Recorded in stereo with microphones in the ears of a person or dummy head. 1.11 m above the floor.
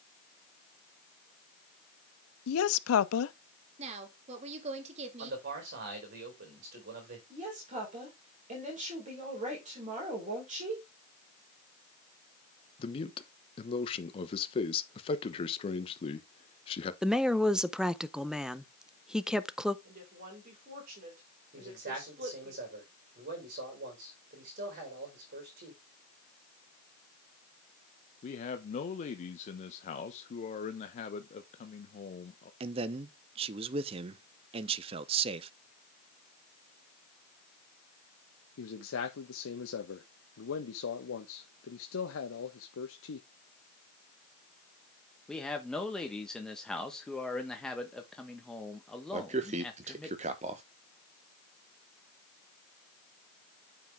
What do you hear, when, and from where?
2.5 s a woman speaking: 80° left, 0.7 m
3.8 s a woman speaking: 40° right (ahead or behind), 2 m
5.2 s a man speaking: 50° right (ahead or behind), 4.5 m
7.3 s a woman speaking: 40° right (ahead or behind), 4 m
12.8 s a man speaking: 35° left (ahead or behind), 1.0 m
17.0 s a woman speaking: centre (ahead or behind), 0.6 m
19.9 s a woman speaking: 40° right (ahead or behind), 5 m
21.5 s a man speaking: 50° right (ahead or behind), 4.5 m
28.2 s a man speaking: 40° left (ahead or behind), 0.7 m
32.6 s a man speaking: 30° right (ahead or behind), 0.5 m
38.6 s a man speaking: 70° left (ahead or behind), 0.9 m
45.3 s a man speaking: 5° left (ahead or behind), 1.2 m
49.1 s a man speaking: 30° right (ahead or behind), 1.1 m